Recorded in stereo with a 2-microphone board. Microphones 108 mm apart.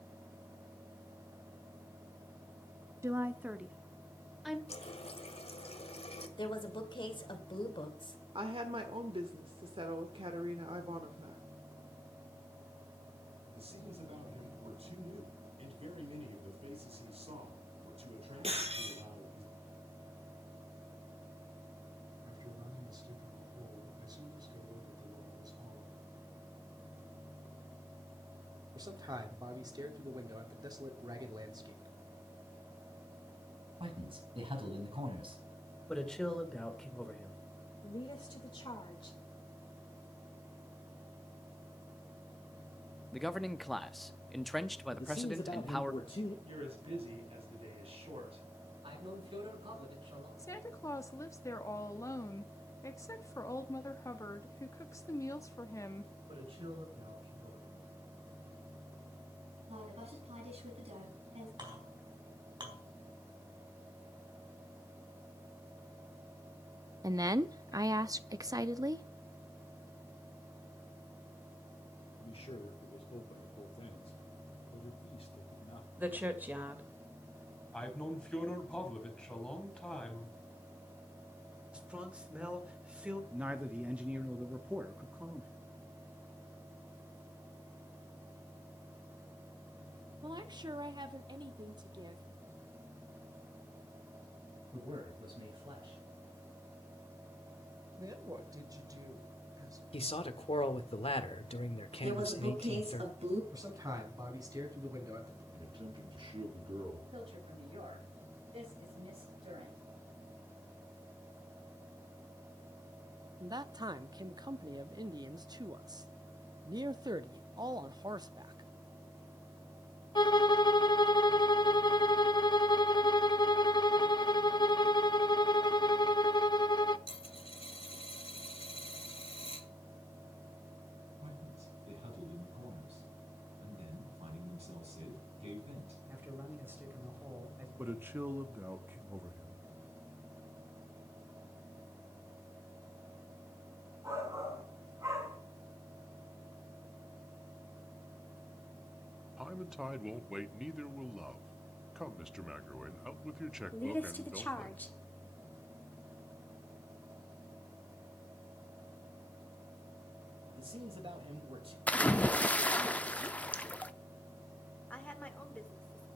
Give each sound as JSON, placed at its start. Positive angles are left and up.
{"t": 3.0, "sound": "a woman speaking", "side_deg": -25, "distance_m": 0.7}
{"t": 4.7, "sound": "a running tap", "side_deg": 70, "distance_m": 1.6}
{"t": 6.4, "sound": "a woman speaking", "side_deg": 50, "distance_m": 2.5}
{"t": 8.3, "sound": "a woman speaking", "side_deg": -55, "distance_m": 1.4}
{"t": 13.4, "sound": "a man speaking", "side_deg": -70, "distance_m": 5.5}
{"t": 18.4, "sound": "breaking glass", "side_deg": -70, "distance_m": 6.0}
{"t": 22.2, "sound": "a man speaking", "side_deg": -40, "distance_m": 6.0}
{"t": 28.8, "sound": "a man speaking", "side_deg": -40, "distance_m": 2.0}
{"t": 33.8, "sound": "a man speaking", "side_deg": -55, "distance_m": 4.5}
{"t": 35.9, "sound": "a man speaking", "side_deg": 5, "distance_m": 2.0}
{"t": 37.8, "sound": "a woman speaking", "side_deg": 45, "distance_m": 1.9}
{"t": 43.1, "sound": "a man speaking", "side_deg": 0, "distance_m": 0.9}
{"t": 44.9, "sound": "a man speaking", "side_deg": 50, "distance_m": 1.2}
{"t": 46.5, "sound": "a man speaking", "side_deg": -65, "distance_m": 4.0}
{"t": 48.8, "sound": "a man speaking", "side_deg": -55, "distance_m": 7.5}
{"t": 50.4, "sound": "a woman speaking", "side_deg": 30, "distance_m": 1.3}
{"t": 56.3, "sound": "a man speaking", "side_deg": -60, "distance_m": 8.0}
{"t": 59.7, "sound": "a woman speaking", "side_deg": -75, "distance_m": 5.0}
{"t": 61.6, "sound": "a clink", "side_deg": -45, "distance_m": 4.0}
{"t": 67.0, "sound": "a woman speaking", "side_deg": -35, "distance_m": 0.6}
{"t": 72.2, "sound": "a man speaking", "side_deg": 60, "distance_m": 1.9}
{"t": 76.0, "sound": "a woman speaking", "side_deg": -15, "distance_m": 2.0}
{"t": 77.7, "sound": "a man speaking", "side_deg": 10, "distance_m": 4.0}
{"t": 81.7, "sound": "a man speaking", "side_deg": -10, "distance_m": 2.5}
{"t": 83.3, "sound": "a man speaking", "side_deg": -10, "distance_m": 0.9}
{"t": 90.2, "sound": "a woman speaking", "side_deg": -40, "distance_m": 1.2}
{"t": 94.7, "sound": "a man speaking", "side_deg": -45, "distance_m": 5.0}
{"t": 98.0, "sound": "a woman speaking", "side_deg": -35, "distance_m": 2.0}
{"t": 99.9, "sound": "a man speaking", "side_deg": 65, "distance_m": 1.6}
{"t": 102.0, "sound": "a woman speaking", "side_deg": -75, "distance_m": 6.0}
{"t": 103.5, "sound": "a man speaking", "side_deg": -35, "distance_m": 4.5}
{"t": 105.5, "sound": "a man speaking", "side_deg": -45, "distance_m": 6.0}
{"t": 107.1, "sound": "a woman speaking", "side_deg": -70, "distance_m": 4.5}
{"t": 113.4, "sound": "a man speaking", "side_deg": -40, "distance_m": 0.7}
{"t": 120.2, "sound": "a violin", "side_deg": 45, "distance_m": 0.5}
{"t": 127.1, "sound": "a dropped coin", "side_deg": 60, "distance_m": 1.1}
{"t": 131.2, "sound": "a man speaking", "side_deg": -75, "distance_m": 7.5}
{"t": 136.1, "sound": "a man speaking", "side_deg": -20, "distance_m": 3.5}
{"t": 137.8, "sound": "a man speaking", "side_deg": -20, "distance_m": 1.1}
{"t": 144.0, "sound": "a shout", "side_deg": -30, "distance_m": 5.0}
{"t": 149.4, "sound": "a man speaking", "side_deg": -5, "distance_m": 0.9}
{"t": 153.7, "sound": "a woman speaking", "side_deg": 15, "distance_m": 1.8}
{"t": 160.5, "sound": "a man speaking", "side_deg": -60, "distance_m": 3.5}
{"t": 161.9, "sound": "a splash", "side_deg": 15, "distance_m": 0.6}
{"t": 164.9, "sound": "a woman speaking", "side_deg": 15, "distance_m": 1.8}